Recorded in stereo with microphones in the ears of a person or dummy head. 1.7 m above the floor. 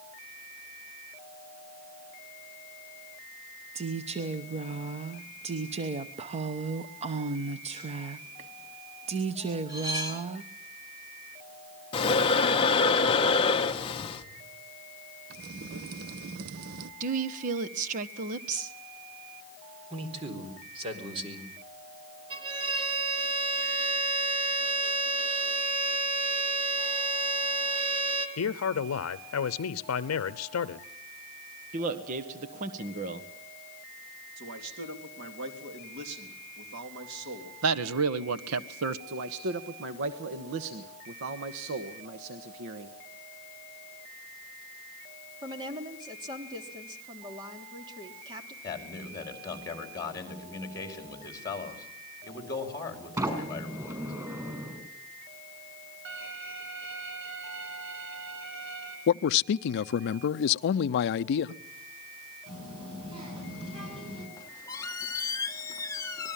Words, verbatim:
D J Ra, D J Apollo on the track. D J Ra. Do you feel it strike the lips? Me too, said Lucy. Dear Heart Alive, how his niece by marriage started. He look, gave to the Quentin girl. So I stood up with my rifle and listened with all my soul. That is really what kept thirst. So I stood up with my rifle and listened with all my soul and my sense of hearing. From an eminence at some distance from the line of retreat, Captain Cap knew that if Dunk ever got into communication with his fellows, it would go hard with the fighter boys. What we're speaking of, remember, is only my idea.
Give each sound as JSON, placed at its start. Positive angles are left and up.
{"t": 3.8, "sound": "a woman speaking", "side_deg": -35, "distance_m": 0.9}
{"t": 9.7, "sound": "cutlery clinking", "side_deg": -25, "distance_m": 5.0}
{"t": 11.9, "sound": "breathing", "side_deg": 25, "distance_m": 1.0}
{"t": 15.3, "sound": "a crack", "side_deg": -55, "distance_m": 0.9}
{"t": 17.0, "sound": "a woman speaking", "side_deg": -45, "distance_m": 1.2}
{"t": 19.9, "sound": "a man speaking", "side_deg": -35, "distance_m": 4.0}
{"t": 22.3, "sound": "a violin", "side_deg": -30, "distance_m": 3.0}
{"t": 28.4, "sound": "a man speaking", "side_deg": 80, "distance_m": 0.8}
{"t": 31.7, "sound": "a man speaking", "side_deg": -45, "distance_m": 1.4}
{"t": 34.4, "sound": "a man speaking", "side_deg": -70, "distance_m": 3.5}
{"t": 37.6, "sound": "a man speaking", "side_deg": -85, "distance_m": 1.3}
{"t": 39.1, "sound": "a man speaking", "side_deg": -65, "distance_m": 1.3}
{"t": 45.4, "sound": "a woman speaking", "side_deg": -25, "distance_m": 3.0}
{"t": 48.6, "sound": "a man speaking", "side_deg": 20, "distance_m": 5.0}
{"t": 53.2, "sound": "a sliding door", "side_deg": -25, "distance_m": 6.0}
{"t": 56.0, "sound": "a violin", "side_deg": -60, "distance_m": 3.5}
{"t": 59.1, "sound": "a man speaking", "side_deg": 60, "distance_m": 0.5}
{"t": 62.5, "sound": "a child speaking", "side_deg": -30, "distance_m": 10.0}
{"t": 64.4, "sound": "a squeak", "side_deg": 15, "distance_m": 1.1}